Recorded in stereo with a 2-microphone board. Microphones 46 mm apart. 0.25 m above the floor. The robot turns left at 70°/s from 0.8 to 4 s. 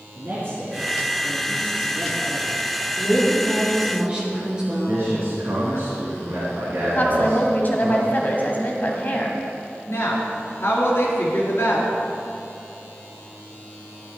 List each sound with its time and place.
0.1 s a man speaking: 60° right, 3 m; by 2.9 s 155° left, 3 m
3.0 s a woman speaking: 55° left, 3.5 m; by 5.0 s 20° right, 3.5 m
4.9 s a man speaking: 65° right (ahead or behind), 3 m
6.9 s a woman speaking: 40° left (ahead or behind), 1.6 m
9.9 s a woman speaking: 65° left (ahead or behind), 2.5 m